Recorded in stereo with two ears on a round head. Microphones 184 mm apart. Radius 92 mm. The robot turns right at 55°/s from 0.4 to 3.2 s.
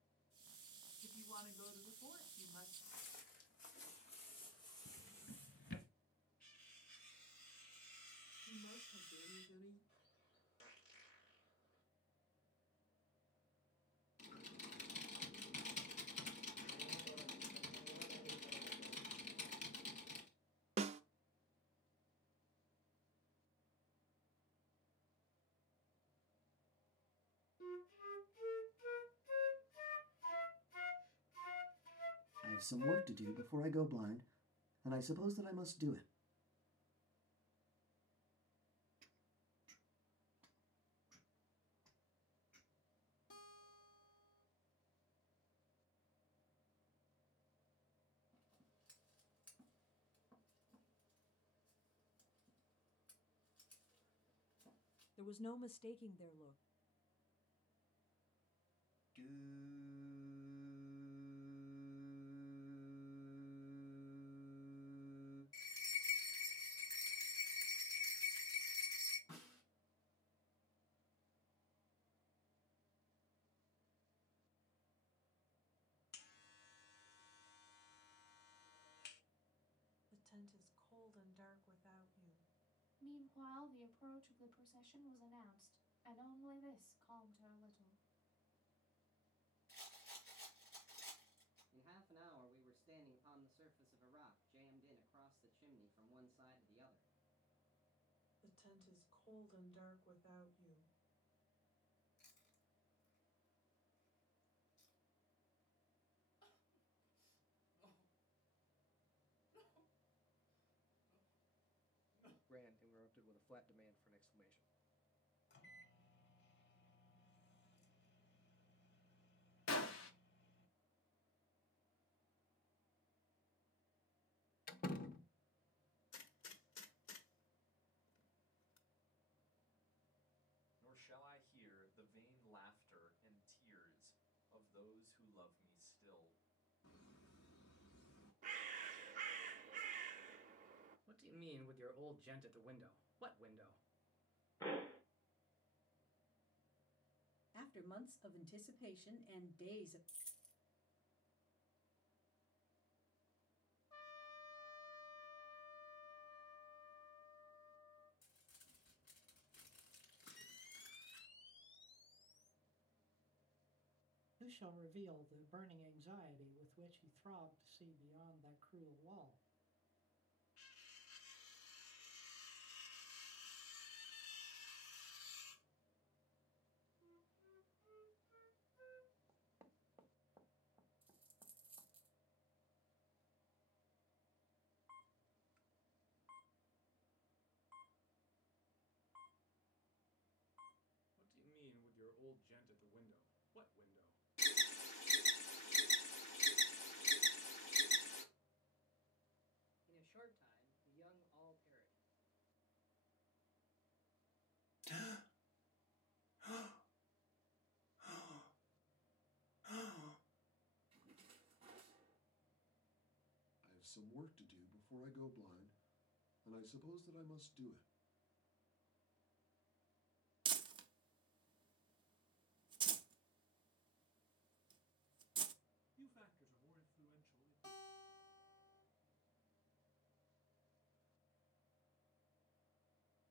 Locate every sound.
1.0 s a woman speaking: 100° right, 6.5 m; by 2.7 s 10° right, 6.5 m
2.8 s footsteps: 30° left (ahead or behind), 2 m; by 5.8 s 5° left (ahead or behind), 2 m
4.8 s a drawer: 50° left (ahead or behind), 1.6 m
6.4 s cutlery clinking: 10° left (ahead or behind), 4.5 m
8.5 s a woman speaking: 55° left (ahead or behind), 1.3 m
9.9 s a bird: 30° left (ahead or behind), 3 m
14.2 s typing on a keyboard: 35° left (ahead or behind), 1.7 m
20.8 s a snare drum: 30° right (ahead or behind), 0.6 m
27.6 s a flute: 45° left (ahead or behind), 1.3 m
32.4 s a man speaking: 10° right (ahead or behind), 0.8 m
39.0 s footsteps: 40° right (ahead or behind), 1.0 m; by 42.7 s 5° left (ahead or behind), 3 m
43.3 s a guitar: 40° left (ahead or behind), 2.0 m
48.3 s scissors: 5° left (ahead or behind), 3.5 m
55.2 s a woman speaking: 25° left (ahead or behind), 0.5 m
59.1 s singing: 45° left (ahead or behind), 2.5 m
65.5 s a bell: 20° left (ahead or behind), 1.2 m
69.3 s a snare drum: 15° left (ahead or behind), 5.5 m
76.1 s a buzzer: 50° left (ahead or behind), 0.6 m
80.1 s a woman speaking: centre (ahead or behind), 1.9 m
83.0 s a woman speaking: 20° left (ahead or behind), 5.5 m
89.7 s a rattle: 10° left (ahead or behind), 5.5 m
91.7 s a man speaking: 20° right (ahead or behind), 1.4 m
98.4 s a woman speaking: 30° left (ahead or behind), 3 m
102.2 s chewing: 35° left (ahead or behind), 3 m
106.4 s crying: 20° left (ahead or behind), 4 m
112.5 s a man speaking: 5° left (ahead or behind), 0.6 m
115.5 s a microwave: 55° left (ahead or behind), 1.4 m
119.7 s a gunshot: 65° left (ahead or behind), 1.0 m
124.7 s a door slam: 45° left (ahead or behind), 0.6 m
126.1 s a gunshot: 65° left (ahead or behind), 1.4 m
130.8 s a man speaking: 10° left (ahead or behind), 3 m
136.8 s laughter: 55° left (ahead or behind), 1.4 m
138.4 s a bird: 40° right (ahead or behind), 0.6 m
141.1 s a man speaking: 5° right (ahead or behind), 2 m
144.6 s a pop: 15° left (ahead or behind), 1.9 m
147.5 s a woman speaking: 20° left (ahead or behind), 1.3 m
150.1 s keys jangling: 5° left (ahead or behind), 0.5 m
153.9 s a trumpet: 20° left (ahead or behind), 2.0 m
158.2 s crumpling: 45° left (ahead or behind), 2.5 m
160.3 s a camera shutter: 55° left (ahead or behind), 1.3 m
164.4 s a man speaking: 30° right (ahead or behind), 1.2 m
170.6 s cutlery clinking: 80° left, 1.1 m
177.0 s a flute: 10° left (ahead or behind), 4 m
179.3 s knocking: 15° right (ahead or behind), 1.1 m
181.0 s a dropped coin: 10° right (ahead or behind), 1.3 m
184.9 s a camera shutter: 5° right (ahead or behind), 1.2 m
191.2 s a man speaking: 40° left (ahead or behind), 1.6 m
194.4 s an alarm: 35° left (ahead or behind), 1.4 m
199.9 s a man speaking: 45° left (ahead or behind), 1.8 m
204.8 s a gasp: 30° left (ahead or behind), 1.7 m
210.9 s a splash: 30° right (ahead or behind), 1.1 m
213.6 s a man speaking: 30° left (ahead or behind), 1.7 m
220.4 s crumpling: 25° right (ahead or behind), 0.6 m
226.0 s a man speaking: 10° left (ahead or behind), 5.5 m
227.6 s a guitar: 20° left (ahead or behind), 4 m